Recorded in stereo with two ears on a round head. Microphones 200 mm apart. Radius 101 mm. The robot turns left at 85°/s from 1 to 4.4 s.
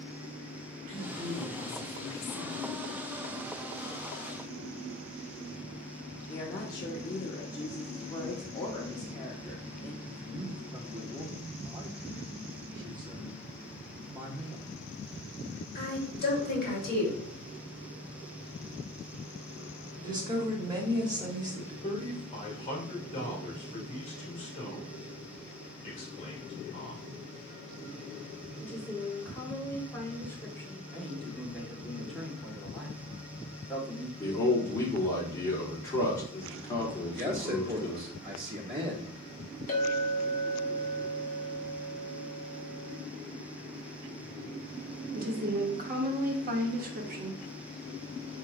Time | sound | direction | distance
0.9 | a woman speaking | 135° right | 1.5 m
6.3 | a woman speaking | 20° left (ahead or behind) | 0.7 m
10.0 | a man speaking | 20° right (ahead or behind) | 0.8 m
15.8 | a woman speaking | 45° left (ahead or behind) | 2.5 m
20.0 | a woman speaking | 20° right (ahead or behind) | 1.2 m
21.8 | a man speaking | 30° left (ahead or behind) | 2.5 m
28.6 | a woman speaking | 10° left (ahead or behind) | 1.6 m
30.9 | a man speaking | 5° left (ahead or behind) | 1.7 m
34.2 | a man speaking | 15° left (ahead or behind) | 1.6 m
37.1 | a man speaking | 45° right (ahead or behind) | 1.1 m
39.7 | a clink | 35° left (ahead or behind) | 1.5 m
45.1 | a woman speaking | 40° right (ahead or behind) | 1.0 m